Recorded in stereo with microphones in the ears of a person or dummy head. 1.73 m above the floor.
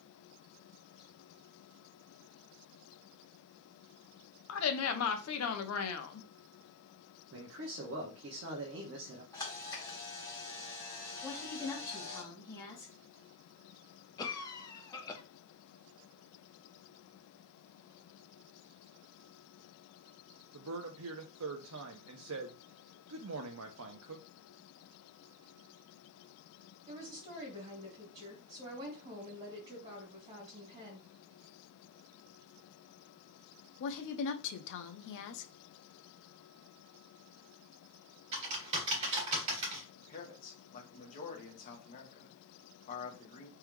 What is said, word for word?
I didn't have my feet on the ground. When Chris awoke, he saw that Avis had... What have you been up to, Tom? He asked. The bird appeared a third time and said, "Good morning, my fine cook." There was a story behind the picture, so I went home and let it drip out of a fountain pen. What have you been up to, Tom? He asked. Parrots, like the majority in South America, are of the green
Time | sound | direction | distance
4.5 | a woman speaking | 85° left | 0.8 m
7.3 | a man speaking | 55° right (ahead or behind) | 0.8 m
9.3 | a camera shutter | 10° left (ahead or behind) | 1.8 m
11.2 | a woman speaking | 10° left (ahead or behind) | 1.7 m
14.2 | a cough | 25° left (ahead or behind) | 0.8 m
20.5 | a man speaking | 80° right | 0.6 m
26.9 | a woman speaking | 30° right (ahead or behind) | 1.9 m
33.8 | a woman speaking | 60° left (ahead or behind) | 0.6 m
38.3 | typing on a keyboard | 30° right (ahead or behind) | 1.7 m
39.9 | a man speaking | 35° left (ahead or behind) | 1.3 m